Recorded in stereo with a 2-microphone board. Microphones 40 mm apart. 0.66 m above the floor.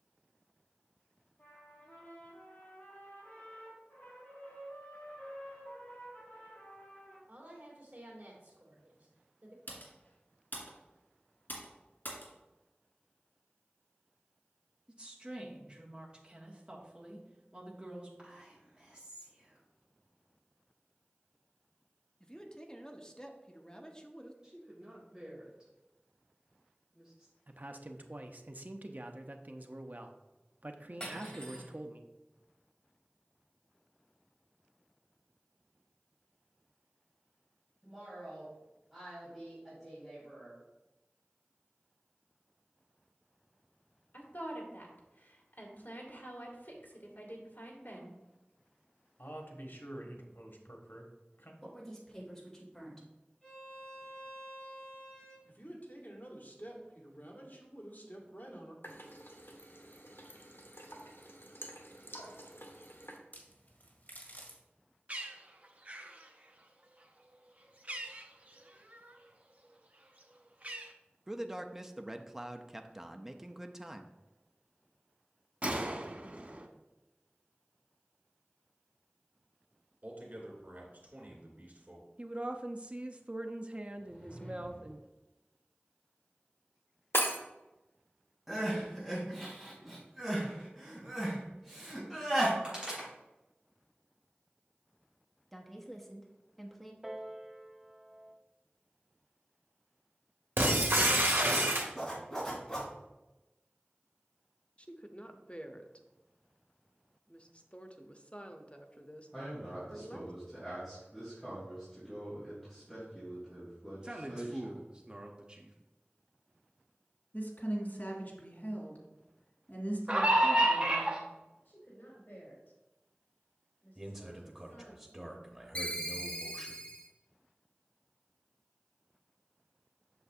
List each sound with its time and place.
1.4 s a trumpet: 35° left (ahead or behind), 3 m
7.3 s a woman speaking: 65° right (ahead or behind), 2.5 m
9.7 s typing on a keyboard: 45° left (ahead or behind), 2.0 m
14.9 s a woman speaking: 30° right (ahead or behind), 1.5 m
18.2 s whispering: 25° right (ahead or behind), 3.5 m
22.2 s a man speaking: 20° left (ahead or behind), 0.9 m
24.4 s a woman speaking: 25° right (ahead or behind), 2.5 m
27.5 s a man speaking: 45° right (ahead or behind), 0.6 m
31.0 s cutlery clinking: 20° left (ahead or behind), 2 m
37.8 s a woman speaking: 5° right (ahead or behind), 3.5 m
44.1 s a woman speaking: 55° left (ahead or behind), 1.9 m
49.2 s a man speaking: 65° left (ahead or behind), 1.4 m
51.6 s a woman speaking: 10° left (ahead or behind), 2.5 m
53.4 s a violin: 10° left (ahead or behind), 4 m
55.5 s a man speaking: 50° left (ahead or behind), 1.8 m
58.8 s a running tap: 70° left (ahead or behind), 1.1 m
63.3 s a crack: 50° left (ahead or behind), 1.6 m
65.1 s a bird: 35° right (ahead or behind), 0.7 m
71.3 s a man speaking: 10° right (ahead or behind), 0.5 m
75.6 s a gunshot: 35° right (ahead or behind), 0.7 m
80.0 s a man speaking: 45° right (ahead or behind), 2.5 m
82.2 s a woman speaking: 30° right (ahead or behind), 0.6 m
84.0 s a whoosh: 20° left (ahead or behind), 1.0 m
87.1 s breaking glass: 80° left, 0.9 m
88.5 s crying: 10° right (ahead or behind), 3 m
92.6 s a pop: 20° right (ahead or behind), 4 m
95.5 s a woman speaking: centre (ahead or behind), 0.9 m
97.0 s a piano: 5° right (ahead or behind), 0.7 m
100.6 s breaking glass: 75° right (ahead or behind), 1.5 m
102.0 s a zipper: 10° left (ahead or behind), 3 m
104.8 s a woman speaking: 35° left (ahead or behind), 0.7 m
109.3 s a man speaking: 5° right (ahead or behind), 3 m
114.0 s a man speaking: 20° right (ahead or behind), 0.8 m
117.3 s a woman speaking: 50° left (ahead or behind), 1.7 m
120.1 s a scream: 25° right (ahead or behind), 0.9 m
121.7 s a woman speaking: 60° left (ahead or behind), 2.5 m
124.0 s a man speaking: 15° right (ahead or behind), 0.9 m
125.8 s a ringtone: 25° left (ahead or behind), 1.0 m